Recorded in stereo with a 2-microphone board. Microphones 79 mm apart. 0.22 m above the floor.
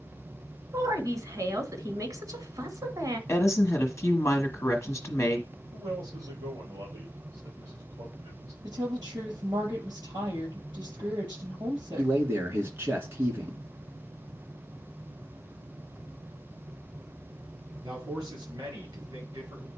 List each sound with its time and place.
0.7 s a woman speaking: 45° right (ahead or behind), 1.6 m
3.3 s a woman speaking: 40° left (ahead or behind), 1.4 m
5.7 s a man speaking: 50° right (ahead or behind), 6 m
8.6 s a woman speaking: 55° right (ahead or behind), 5 m
12.0 s a man speaking: 30° right (ahead or behind), 2 m
17.8 s a man speaking: 55° right (ahead or behind), 5 m